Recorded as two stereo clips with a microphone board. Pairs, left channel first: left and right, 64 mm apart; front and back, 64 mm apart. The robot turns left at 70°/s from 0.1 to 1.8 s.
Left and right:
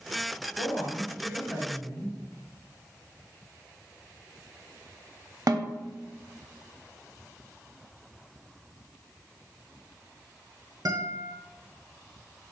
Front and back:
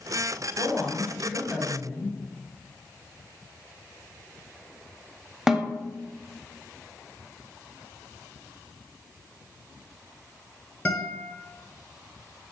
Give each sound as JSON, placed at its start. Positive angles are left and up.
{"t": 0.6, "sound": "a woman speaking", "azimuth_deg": 130, "distance_m": 1.9}
{"t": 5.5, "sound": "a snare drum", "azimuth_deg": -100, "distance_m": 0.5}
{"t": 10.8, "sound": "a guitar", "azimuth_deg": -60, "distance_m": 0.8}